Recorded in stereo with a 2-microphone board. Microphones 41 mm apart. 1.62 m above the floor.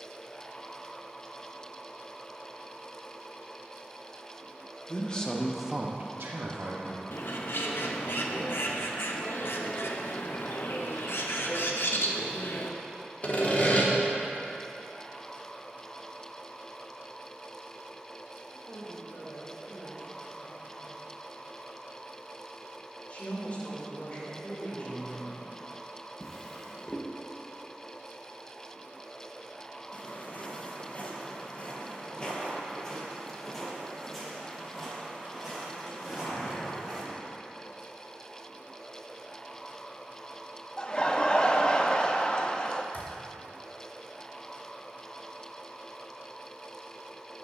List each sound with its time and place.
4.9 s a man speaking: 30° left (ahead or behind), 1.3 m; by 7.1 s 80° right, 1.7 m
7.1 s a bird: 65° left (ahead or behind), 0.7 m
13.2 s sawing: 40° left (ahead or behind), 1.5 m
18.5 s a woman speaking: 85° left, 3 m
23.1 s a woman speaking: 35° left (ahead or behind), 3 m
26.2 s a drawer: 10° left (ahead or behind), 1.0 m
29.9 s footsteps: 45° left (ahead or behind), 2 m; by 37.0 s 15° right (ahead or behind), 4 m
36.0 s a whoosh: 55° left (ahead or behind), 1.7 m
40.8 s laughter: 20° left (ahead or behind), 0.7 m
42.9 s a thud: 55° left (ahead or behind), 3 m